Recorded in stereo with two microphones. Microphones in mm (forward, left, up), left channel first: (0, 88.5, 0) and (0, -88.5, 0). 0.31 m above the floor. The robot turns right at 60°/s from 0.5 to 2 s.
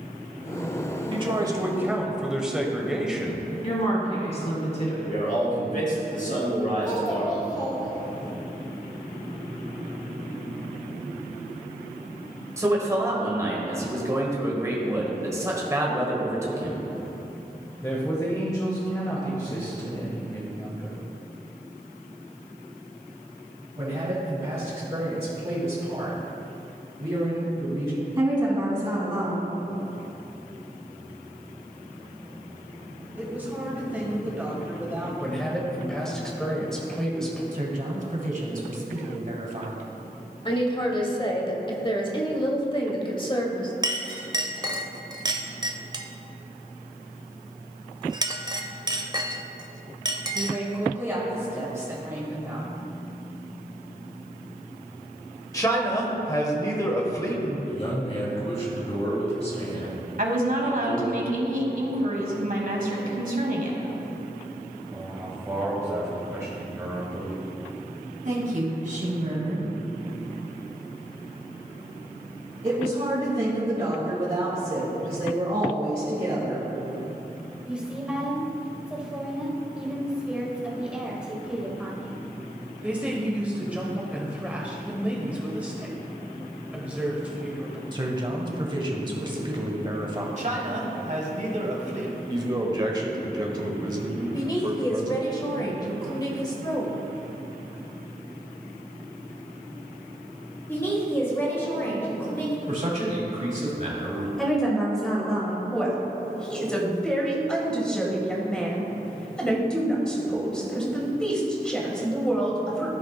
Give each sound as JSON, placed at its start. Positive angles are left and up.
{"t": 1.1, "sound": "a man speaking", "azimuth_deg": -60, "distance_m": 1.0}
{"t": 3.6, "sound": "a woman speaking", "side_deg": 40, "distance_m": 2.0}
{"t": 5.0, "sound": "a man speaking", "side_deg": 55, "distance_m": 3.0}
{"t": 6.8, "sound": "a child speaking", "side_deg": 25, "distance_m": 1.2}
{"t": 12.6, "sound": "a man speaking", "side_deg": -20, "distance_m": 1.3}
{"t": 17.8, "sound": "a man speaking", "side_deg": 25, "distance_m": 1.3}
{"t": 23.8, "sound": "a man speaking", "side_deg": -35, "distance_m": 2.5}
{"t": 28.2, "sound": "a woman speaking", "side_deg": -25, "distance_m": 2.5}
{"t": 33.2, "sound": "a woman speaking", "side_deg": -10, "distance_m": 1.7}
{"t": 35.2, "sound": "a man speaking", "side_deg": 5, "distance_m": 1.4}
{"t": 37.5, "sound": "a man speaking", "side_deg": -55, "distance_m": 1.6}
{"t": 40.5, "sound": "a woman speaking", "side_deg": 30, "distance_m": 1.1}
{"t": 43.8, "sound": "a clink", "side_deg": -25, "distance_m": 0.6}
{"t": 50.4, "sound": "a woman speaking", "side_deg": -15, "distance_m": 1.4}
{"t": 55.5, "sound": "a man speaking", "side_deg": 20, "distance_m": 1.1}
{"t": 57.7, "sound": "a man speaking", "side_deg": 40, "distance_m": 2.5}
{"t": 60.2, "sound": "a woman speaking", "side_deg": -55, "distance_m": 1.6}
{"t": 64.9, "sound": "a man speaking", "side_deg": -15, "distance_m": 1.2}
{"t": 68.2, "sound": "a woman speaking", "side_deg": -50, "distance_m": 2.0}
{"t": 72.6, "sound": "a woman speaking", "side_deg": -40, "distance_m": 2.0}
{"t": 77.7, "sound": "a woman speaking", "side_deg": -5, "distance_m": 1.0}
{"t": 82.8, "sound": "a woman speaking", "side_deg": -10, "distance_m": 0.9}
{"t": 87.9, "sound": "a man speaking", "side_deg": -30, "distance_m": 1.2}
{"t": 90.4, "sound": "a man speaking", "side_deg": -45, "distance_m": 1.3}
{"t": 92.3, "sound": "a man speaking", "side_deg": -25, "distance_m": 0.9}
{"t": 94.3, "sound": "a woman speaking", "side_deg": 25, "distance_m": 1.2}
{"t": 100.7, "sound": "a woman speaking", "side_deg": 15, "distance_m": 2.5}
{"t": 102.7, "sound": "a man speaking", "side_deg": -50, "distance_m": 2.0}
{"t": 104.4, "sound": "a woman speaking", "side_deg": 5, "distance_m": 1.1}
{"t": 105.7, "sound": "a woman speaking", "side_deg": 5, "distance_m": 1.7}